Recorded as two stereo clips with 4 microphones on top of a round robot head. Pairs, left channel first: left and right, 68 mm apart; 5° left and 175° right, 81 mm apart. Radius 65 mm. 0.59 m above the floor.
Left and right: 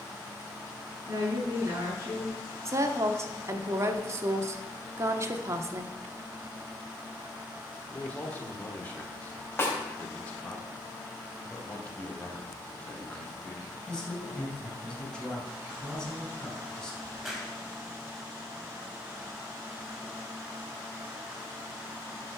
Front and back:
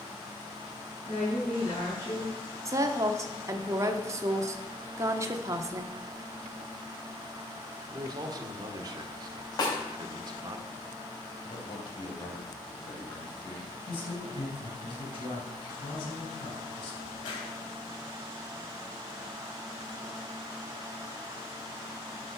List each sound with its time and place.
1.1 s a woman speaking: 55° right, 6.5 m
2.6 s a woman speaking: 130° right, 1.0 m
7.9 s a man speaking: 155° left, 1.7 m
9.6 s a snare drum: 35° left, 3.5 m
11.4 s a man speaking: 25° left, 3.5 m
13.9 s a man speaking: 10° left, 5.5 m
17.0 s a crack: 5° right, 2.5 m